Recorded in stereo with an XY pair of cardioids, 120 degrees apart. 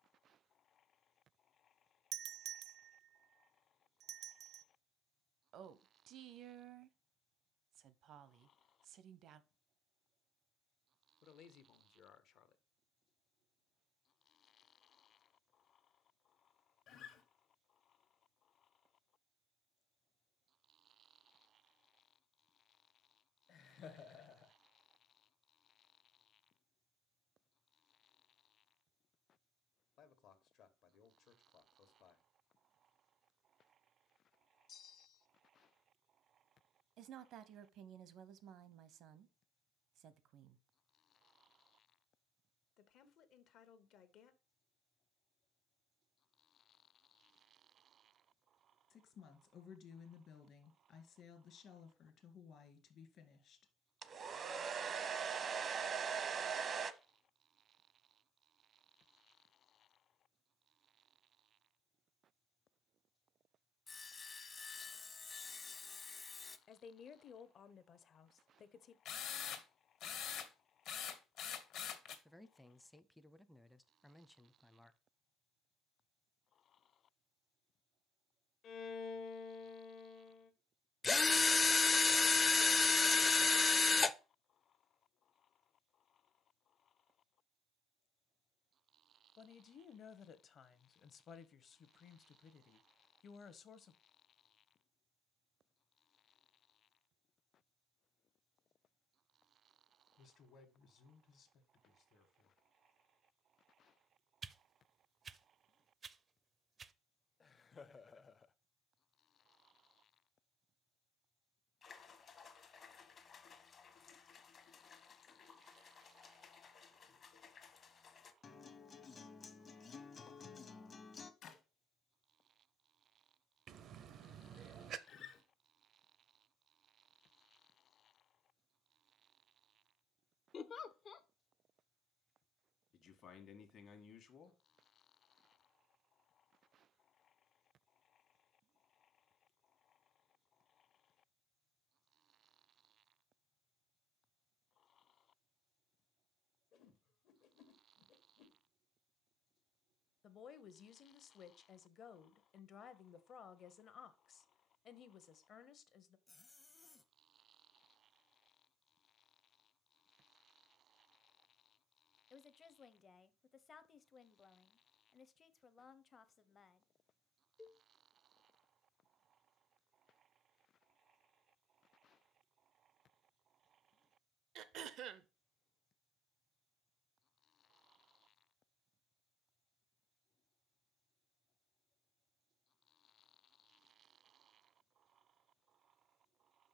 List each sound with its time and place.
2.1 s a doorbell: 70° right, 0.7 m
5.5 s a woman speaking: 60° right, 0.7 m
11.2 s a man speaking: 65° left, 0.9 m
16.9 s a guitar: 65° left, 1.4 m
23.5 s laughter: 55° left, 1.7 m
30.0 s a man speaking: 70° left, 1.4 m
34.7 s a bell: 45° left, 0.9 m
37.0 s a woman speaking: 70° right, 0.8 m
42.8 s a woman speaking: 65° left, 1.1 m
48.9 s a woman speaking: 55° left, 1.8 m
54.0 s a hair dryer: 45° right, 0.7 m
63.9 s sawing: 30° left, 0.8 m
66.7 s a woman speaking: 50° left, 0.8 m
69.0 s a drill: 70° left, 1.6 m
72.2 s a man speaking: 5° left, 0.7 m
78.6 s a violin: 60° left, 1.0 m
81.0 s a drill: 25° left, 0.5 m
89.4 s a woman speaking: 45° left, 1.0 m
100.2 s a man speaking: 60° left, 1.6 m
104.4 s a whoosh: 35° right, 0.5 m
107.4 s laughter: 30° left, 0.6 m
111.8 s a splash: 45° left, 1.0 m
118.4 s a guitar: 35° left, 0.8 m
121.4 s a clap: 60° left, 1.8 m
123.7 s breathing: 60° right, 0.7 m
125.1 s a guitar: 55° left, 1.7 m
130.5 s a giggle: 45° left, 0.6 m
132.9 s a man speaking: 55° left, 1.5 m
146.7 s a whoosh: 65° left, 1.3 m
150.2 s a woman speaking: 50° left, 1.0 m
156.3 s a zipper: 20° left, 0.7 m
162.3 s a woman speaking: 35° left, 0.8 m
167.6 s a cowbell: 5° left, 0.5 m
174.6 s throat clearing: 70° right, 0.6 m